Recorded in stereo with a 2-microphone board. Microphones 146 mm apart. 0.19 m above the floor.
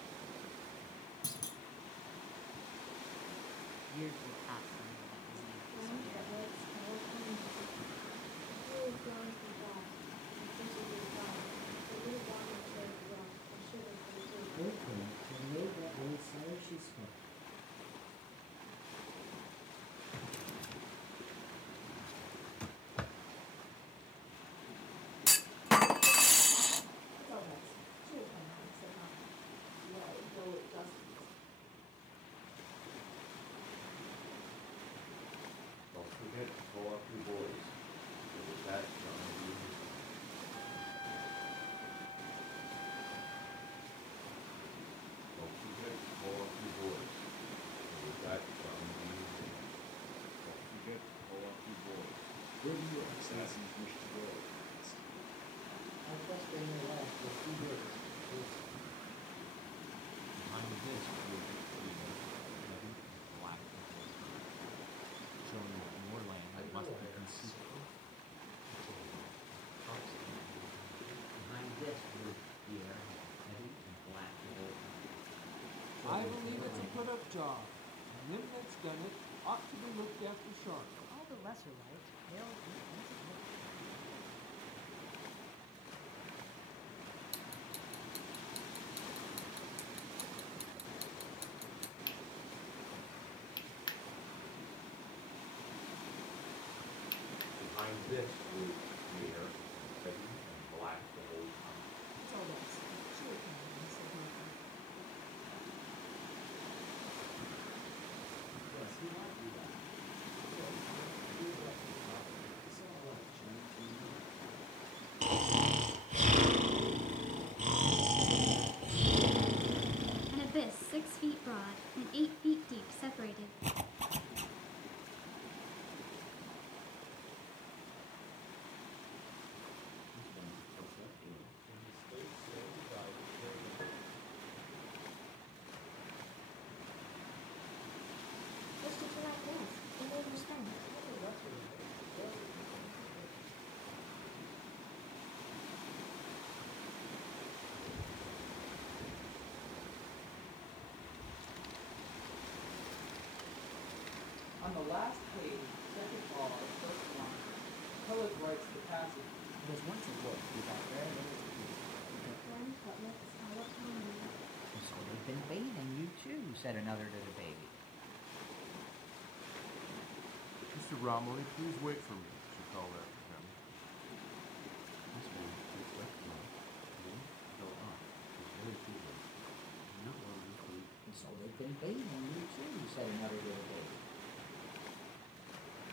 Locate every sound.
1.2 s a clunk: 25° left (ahead or behind), 1.8 m
3.9 s a man speaking: 5° right (ahead or behind), 1.2 m
5.7 s a woman speaking: 35° right (ahead or behind), 7 m
8.5 s a woman speaking: 35° right (ahead or behind), 7 m
14.6 s a man speaking: 15° right (ahead or behind), 2.5 m
20.1 s a drawer: 5° left (ahead or behind), 0.9 m
25.3 s a clunk: centre (ahead or behind), 0.6 m
27.2 s a woman speaking: 10° right (ahead or behind), 6 m
29.8 s a woman speaking: 20° right (ahead or behind), 6 m
35.9 s a man speaking: 15° right (ahead or behind), 6.5 m
40.5 s a trumpet: 35° left (ahead or behind), 2.0 m
45.4 s a man speaking: 10° right (ahead or behind), 6 m
50.5 s a man speaking: 55° right (ahead or behind), 3 m
52.6 s a man speaking: 65° left (ahead or behind), 3 m
56.0 s a man speaking: 30° right (ahead or behind), 7.5 m
60.4 s a man speaking: 35° right (ahead or behind), 1.3 m
66.5 s a man speaking: 5° left (ahead or behind), 8.5 m
71.4 s a man speaking: 5° right (ahead or behind), 3.5 m
76.0 s a woman speaking: 40° right (ahead or behind), 1.3 m
81.1 s a man speaking: 25° right (ahead or behind), 1.2 m
87.3 s ticking: 45° right (ahead or behind), 1.6 m
92.1 s cutlery clinking: 30° left (ahead or behind), 1.0 m
97.6 s a man speaking: 10° right (ahead or behind), 7.5 m
102.2 s a woman speaking: 50° right (ahead or behind), 2 m
108.7 s a man speaking: 5° right (ahead or behind), 6 m
115.2 s snoring: 55° right (ahead or behind), 1.5 m
120.3 s a woman speaking: 5° left (ahead or behind), 1.9 m
123.6 s a zipper: 55° right (ahead or behind), 0.6 m
130.1 s a man speaking: 50° right (ahead or behind), 3 m
131.7 s a man speaking: 35° right (ahead or behind), 6.5 m
133.8 s a piano: 45° left (ahead or behind), 2.5 m
138.8 s a woman speaking: 25° left (ahead or behind), 4.5 m
140.9 s a man speaking: 45° left (ahead or behind), 5.5 m
147.8 s a child speaking: 5° left (ahead or behind), 0.9 m
154.6 s a woman speaking: 25° right (ahead or behind), 7 m
159.6 s a man speaking: 20° right (ahead or behind), 1.1 m
162.4 s a woman speaking: 5° right (ahead or behind), 3.5 m
164.7 s a man speaking: 10° right (ahead or behind), 1.0 m
170.7 s a man speaking: 15° left (ahead or behind), 1.1 m
175.1 s a man speaking: 35° left (ahead or behind), 2.5 m
181.1 s a man speaking: 30° left (ahead or behind), 3 m